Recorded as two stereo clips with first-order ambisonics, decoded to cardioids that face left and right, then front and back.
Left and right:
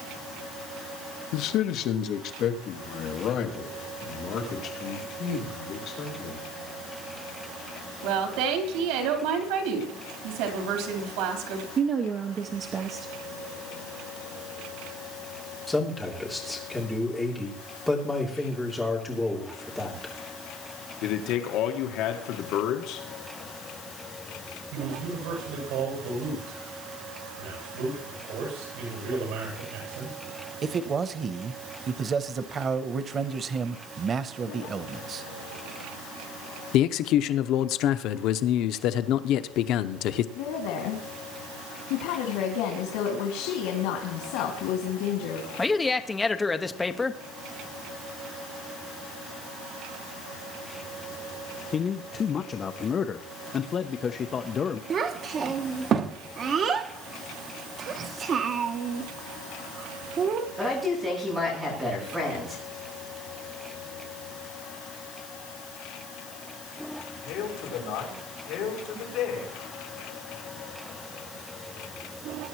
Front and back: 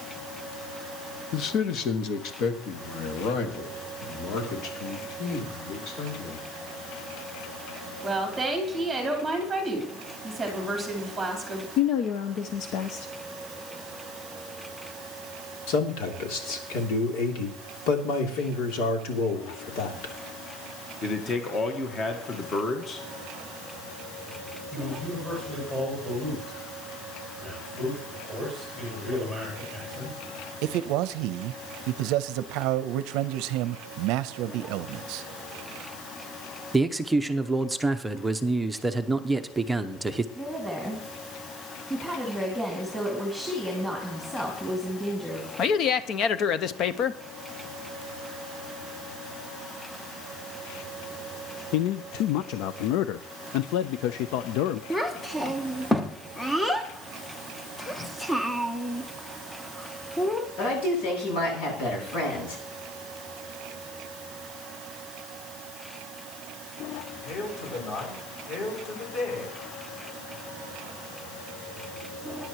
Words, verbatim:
The citizens expected my arrival. The market street came with excitement. Well, thank you. I don't mind if I do, he said, reversing the flask over. You know your own business best. Some typists can do eighty, but my fingers are too old for that. Did it take all you had for the birds? It was universally called Balut. Now, Balut, of course, being a real American accent. If it was he, he possesses a power which renders him master of the elements. The execution of Lord Strafford was news that had not yet begun to hit. There, there. He patted her again as though it were she and not himself who was in danger. Are you the acting editor of this paper? He knew too much about the murder and fled because she thought Durham. Nothing. Eh? Nothing. But I do think he might have better friends. Hail to the night, hail to the day.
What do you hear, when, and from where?
1.3 s a man speaking: 55° left, 0.9 m; by 6.5 s 35° left, 4.5 m
8.0 s a woman speaking: 95° right, 3.5 m
11.8 s a woman speaking: 30° right, 0.8 m
15.7 s a man speaking: 5° left, 3 m
21.0 s a man speaking: 65° left, 1.3 m
24.7 s a man speaking: 80° right, 7.5 m
30.6 s a man speaking: 155° right, 0.7 m
36.7 s a man speaking: 100° left, 0.7 m
40.4 s a woman speaking: 90° left, 2.5 m
45.6 s a man speaking: 15° left, 0.6 m
51.7 s a man speaking: 25° left, 0.6 m
54.9 s a child speaking: 80° right, 0.9 m
60.6 s a woman speaking: 15° right, 9 m
67.2 s a man speaking: 55° left, 6.5 m